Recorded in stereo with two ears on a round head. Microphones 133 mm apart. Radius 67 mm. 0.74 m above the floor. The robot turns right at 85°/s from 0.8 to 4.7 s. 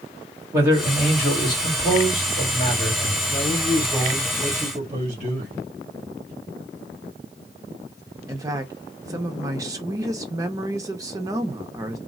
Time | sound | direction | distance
0.5 | a man speaking | 20° right | 1.8 m
3.3 | a man speaking | 140° left | 1.6 m
8.3 | a woman speaking | 20° right (ahead or behind) | 0.7 m